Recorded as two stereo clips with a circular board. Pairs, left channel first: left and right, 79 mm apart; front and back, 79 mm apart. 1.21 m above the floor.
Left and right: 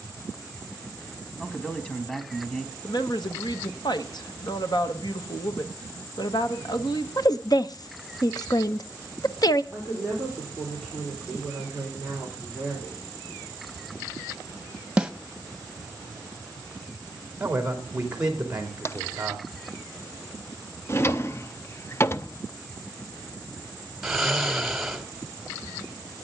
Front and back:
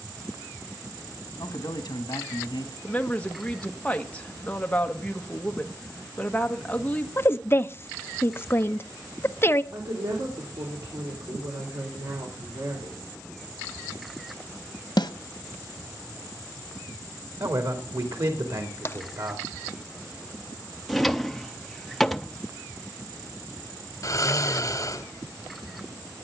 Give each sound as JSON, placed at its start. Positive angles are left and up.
{"t": 1.4, "sound": "a man speaking", "azimuth_deg": 20, "distance_m": 2.5}
{"t": 2.8, "sound": "a woman speaking", "azimuth_deg": 70, "distance_m": 1.4}
{"t": 7.2, "sound": "a woman speaking", "azimuth_deg": 60, "distance_m": 0.8}
{"t": 9.7, "sound": "a woman speaking", "azimuth_deg": 165, "distance_m": 4.0}
{"t": 15.0, "sound": "a snare drum", "azimuth_deg": -10, "distance_m": 0.9}
{"t": 17.4, "sound": "a man speaking", "azimuth_deg": -170, "distance_m": 3.0}
{"t": 18.9, "sound": "tapping", "azimuth_deg": 45, "distance_m": 0.8}
{"t": 20.9, "sound": "a drawer", "azimuth_deg": 85, "distance_m": 0.7}
{"t": 24.0, "sound": "snoring", "azimuth_deg": 0, "distance_m": 1.2}